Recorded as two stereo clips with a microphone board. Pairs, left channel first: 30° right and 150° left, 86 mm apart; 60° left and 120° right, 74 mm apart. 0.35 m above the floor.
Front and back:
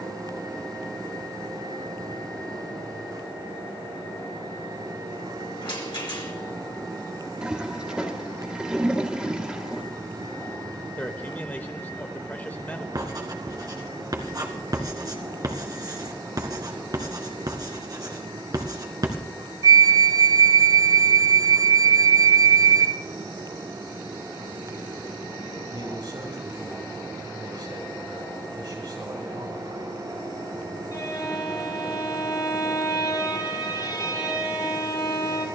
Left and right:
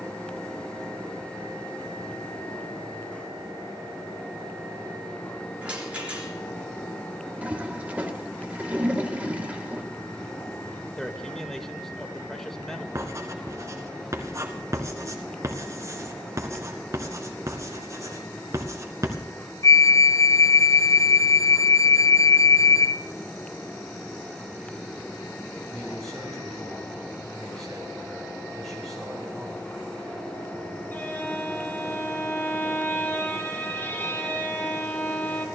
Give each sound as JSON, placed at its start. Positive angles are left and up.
{"t": 5.6, "sound": "a rattle", "azimuth_deg": -50, "distance_m": 4.0}
{"t": 7.4, "sound": "a toilet flushing", "azimuth_deg": -145, "distance_m": 1.5}
{"t": 11.0, "sound": "a man speaking", "azimuth_deg": -15, "distance_m": 1.2}
{"t": 12.9, "sound": "writing", "azimuth_deg": -170, "distance_m": 1.8}
{"t": 19.6, "sound": "a flute", "azimuth_deg": 105, "distance_m": 0.5}
{"t": 25.7, "sound": "a man speaking", "azimuth_deg": 145, "distance_m": 3.5}
{"t": 30.9, "sound": "a violin", "azimuth_deg": 0, "distance_m": 2.5}